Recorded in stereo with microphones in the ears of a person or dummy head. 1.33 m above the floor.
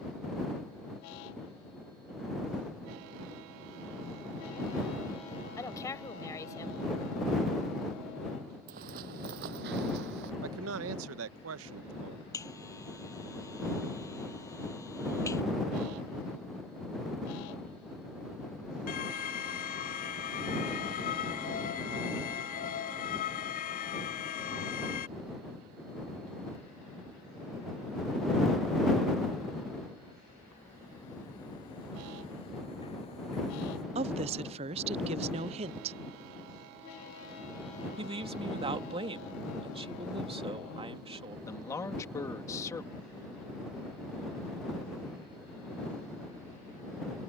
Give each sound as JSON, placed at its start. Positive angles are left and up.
{"t": 5.6, "sound": "a woman speaking", "side_deg": 20}
{"t": 8.7, "sound": "footsteps", "side_deg": -50}
{"t": 10.4, "sound": "a man speaking", "side_deg": -75}
{"t": 12.3, "sound": "a buzzer", "side_deg": 20}
{"t": 18.9, "sound": "an alarm", "side_deg": 45}
{"t": 30.4, "sound": "footsteps", "side_deg": 20}
{"t": 34.0, "sound": "a woman speaking", "side_deg": -35}
{"t": 38.0, "sound": "a woman speaking", "side_deg": -25}
{"t": 41.5, "sound": "a man speaking", "side_deg": 20}